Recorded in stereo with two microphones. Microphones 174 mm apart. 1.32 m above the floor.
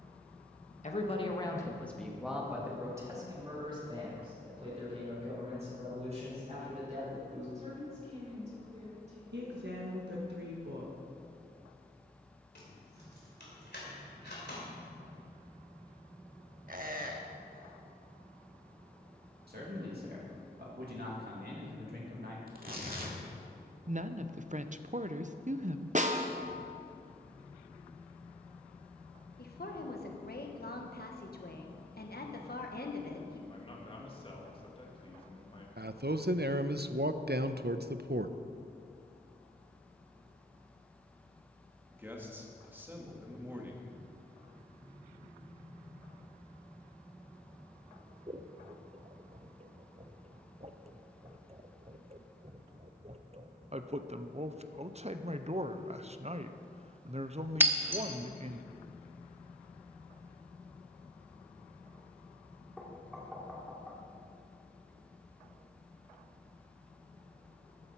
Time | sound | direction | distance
0.8 | a man speaking | 45° left (ahead or behind) | 1.5 m
7.5 | a woman speaking | 40° right (ahead or behind) | 4 m
9.3 | a woman speaking | 75° right (ahead or behind) | 1.5 m
12.6 | keys jangling | 75° left (ahead or behind) | 3.5 m
16.7 | a squeak | 55° right (ahead or behind) | 1.1 m
19.5 | a man speaking | 65° right (ahead or behind) | 2.5 m
22.5 | tearing paper | 60° right (ahead or behind) | 1.8 m
23.9 | a woman speaking | 45° right (ahead or behind) | 0.6 m
25.9 | a snare drum | 45° right (ahead or behind) | 0.9 m
29.4 | a woman speaking | 65° left (ahead or behind) | 1.4 m
33.5 | a man speaking | 30° left (ahead or behind) | 1.9 m
35.8 | a man speaking | 65° right (ahead or behind) | 0.5 m
41.9 | a man speaking | 10° right (ahead or behind) | 1.7 m
48.3 | scissors | 40° right (ahead or behind) | 0.6 m
53.7 | a man speaking | 40° right (ahead or behind) | 0.5 m
57.6 | breaking glass | 10° right (ahead or behind) | 0.9 m
62.8 | knocking | 5° right (ahead or behind) | 2 m